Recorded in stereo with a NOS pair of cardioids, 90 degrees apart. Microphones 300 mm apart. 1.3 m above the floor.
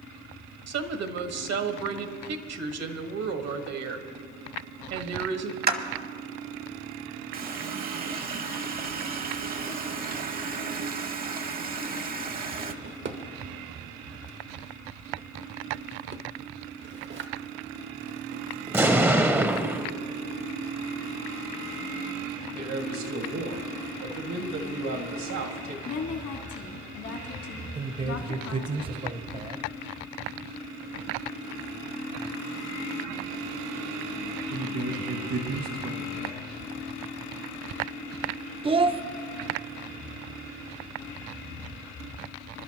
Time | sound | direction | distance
0.7 | a woman speaking | 55° right | 1.5 m
5.7 | a clap | 30° right | 1.1 m
7.3 | a running tap | 30° right | 1.1 m
12.8 | a drawer | 40° right | 1.1 m
18.7 | an explosion | 10° right | 0.9 m
22.5 | a man speaking | 65° right | 2 m
25.9 | a woman speaking | 65° left | 1.8 m
27.8 | a man speaking | 30° right | 1.0 m
34.5 | a man speaking | 60° right | 2.0 m
38.6 | a child speaking | 20° right | 0.6 m